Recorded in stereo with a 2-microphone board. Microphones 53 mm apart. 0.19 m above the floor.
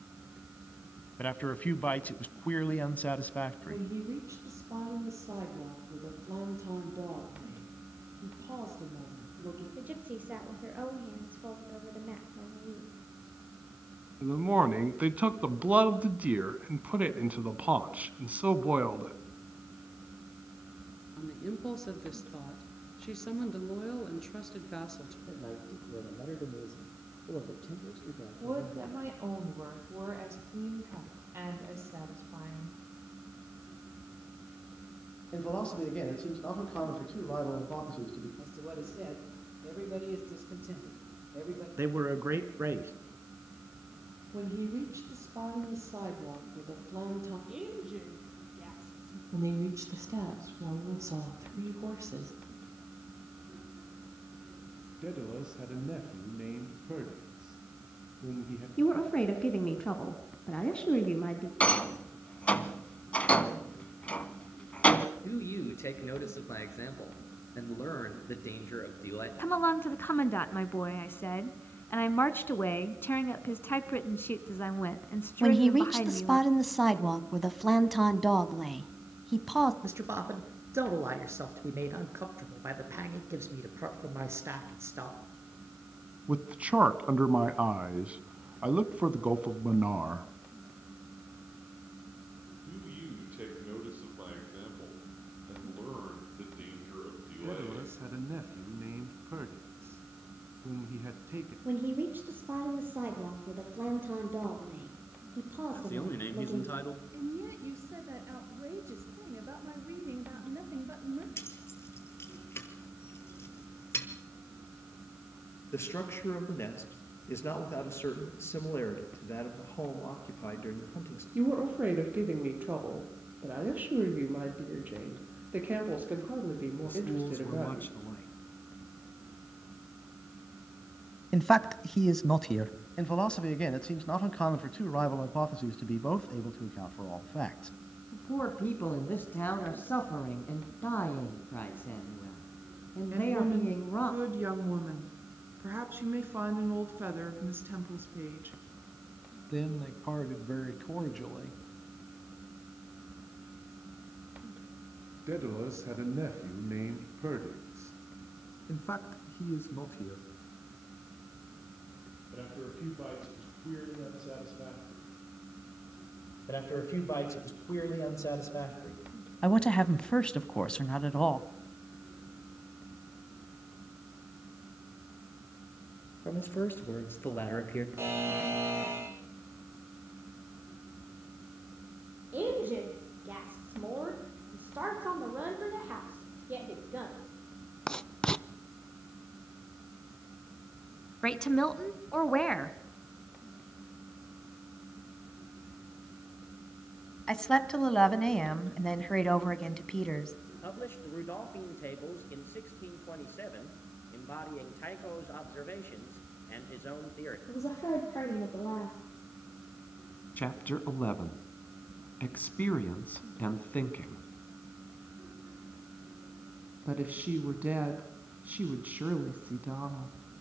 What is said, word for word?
But after a few bites, it was queerly unsatisfactory. When he reached the spot on the sidewalk where the flanton dog lay, he paused a moment, looking... The gypsy sat with her own hands folded over the mats on the roof. In the morning, they took the blood of the deer and put it into the paunch, and so boiled it. On the impulse of this thought, she summoned a loyal and trusted vassal to her. At night, he wrote a letter to Maisie, full of the tenderest regret. Would that my own work were as clean-cut and as satisfying. In philosophy, again, it seems often common for two rival hypotheses to be... As to what is said, everybody is discontented. Everybody... They were a great race. When he reached the spot on the sidewalk where the flanton injured, gasped. When they reached the steps, Raoul saw three horses. Daedalus had a nephew named Perdiccas, whom he had... You were afraid of giving me trouble, but I assure you my... Do you take notice of my example and learn the danger of delay? Come along to the commandant, my boy, I said, and I marched away, tearing up his typewritten sheets as I went, and when he reached the spot in the sidewalk where the flanton dog lay, he paused. Mister Boffin, don't allow yourself to be made uncomfortable by the pang it gives me to part from my stack and stop. With the chart under my eyes, I looked for the Gulf of Manar. Do you take notice of my example and learn the danger of delay? Daedalus had a nephew named Perdiccas, whom he had taken. When he reached the spot on the sidewalk where the flanton dog lay, he paused. That's the only name he's entitled. And yet you said that outrageous thing about my reading about nothing but mercy. The structure of the nest is not without a certain similarity to that of the home occupied during the hunting season. You were afraid of giving me trouble, but I assure you, my dear Jane, the Campbells can hardly be more interested about you. In fact, he is not here. In philosophy, again, it seems not uncommon for two rival hypotheses to be both able to account for all facts. The poor people in this town are suffering and dying, cried Samuel, and, and they are being robbed. Good young woman. Perhaps you may find an old feather of Miss Temple's page. Then they parted very cordially. Daedalus had a nephew named Perdiccas. In fact, he is not here. But after a few bites, it was queerly unsatisfactory. But after a few bites, it was queerly unsatisfactory. I want to have him first, of course, or not at all. From his first words, the latter appeared. Injun, gasped Mord, and starts on the run for the house. Get his gun. Right to Milton, or where? I slept till eleven a m and then hurried over again to Peter's. Published the Rudolphine tables in sixteen twenty-seven, embodying Tycho's observations and his own theory. It was a hard parting at the last. Chapter eleven. Experience and Thinking. But if she were dead, she would surely see Donald.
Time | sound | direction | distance
1.2 | a man speaking | 30° left (ahead or behind) | 1.1 m
3.7 | a woman speaking | 75° right (ahead or behind) | 5.5 m
9.8 | a woman speaking | 35° right (ahead or behind) | 4 m
14.2 | a man speaking | 30° right (ahead or behind) | 1.4 m
21.2 | a woman speaking | 10° left (ahead or behind) | 3 m
25.3 | a man speaking | 15° left (ahead or behind) | 4.5 m
28.4 | a woman speaking | 55° right (ahead or behind) | 6.5 m
35.3 | a man speaking | 20° left (ahead or behind) | 7.5 m
38.4 | a man speaking | 35° right (ahead or behind) | 8.5 m
41.8 | a man speaking | 55° right (ahead or behind) | 2 m
44.3 | a woman speaking | 70° right (ahead or behind) | 6.5 m
47.5 | a woman speaking | 15° right (ahead or behind) | 5.5 m
49.3 | a woman speaking | 75° right (ahead or behind) | 4.5 m
55.0 | a man speaking | 15° right (ahead or behind) | 3.5 m
58.8 | a woman speaking | 20° left (ahead or behind) | 2 m
61.6 | a rattle | 25° left (ahead or behind) | 1.4 m
65.2 | a man speaking | 60° left (ahead or behind) | 4 m
69.4 | a woman speaking | 45° left (ahead or behind) | 1.6 m
75.4 | a woman speaking | centre (ahead or behind) | 1.1 m
79.8 | a man speaking | 60° right (ahead or behind) | 3 m
86.3 | a man speaking | 25° right (ahead or behind) | 1.3 m
92.6 | a man speaking | 30° right (ahead or behind) | 7 m
97.4 | a man speaking | 50° right (ahead or behind) | 2 m
101.7 | a woman speaking | 40° right (ahead or behind) | 4.5 m
105.7 | a man speaking | 50° left (ahead or behind) | 2.5 m
107.1 | a woman speaking | 60° right (ahead or behind) | 3.5 m
111.4 | keys jangling | 55° left (ahead or behind) | 2.5 m
115.7 | a man speaking | 55° left (ahead or behind) | 4.5 m
121.3 | a woman speaking | 35° right (ahead or behind) | 5.5 m
126.8 | a man speaking | 40° left (ahead or behind) | 1.3 m
131.3 | a man speaking | 5° left (ahead or behind) | 1.0 m
133.0 | a man speaking | 20° left (ahead or behind) | 1.0 m
138.1 | a man speaking | 35° left (ahead or behind) | 1.9 m
143.1 | a woman speaking | 45° right (ahead or behind) | 2.5 m
149.5 | a man speaking | 5° left (ahead or behind) | 1.2 m
155.3 | a man speaking | 65° right (ahead or behind) | 4 m
158.7 | a man speaking | 50° left (ahead or behind) | 2 m
162.3 | a man speaking | 15° right (ahead or behind) | 6 m
166.5 | a man speaking | 75° left (ahead or behind) | 6.5 m
169.4 | a woman speaking | 15° left (ahead or behind) | 1.1 m
176.2 | a man speaking | 45° left (ahead or behind) | 3.5 m
178.0 | a buzzer | 55° right (ahead or behind) | 4.5 m
182.3 | a woman speaking | 35° right (ahead or behind) | 7 m
187.9 | writing | 15° left (ahead or behind) | 0.5 m
191.2 | a woman speaking | 15° left (ahead or behind) | 1.5 m
197.3 | a woman speaking | 15° left (ahead or behind) | 1.5 m
200.6 | a man speaking | 45° left (ahead or behind) | 3 m
207.5 | a woman speaking | 75° left (ahead or behind) | 5 m
210.4 | a man speaking | 35° left (ahead or behind) | 1.9 m
216.8 | a woman speaking | 35° right (ahead or behind) | 1.8 m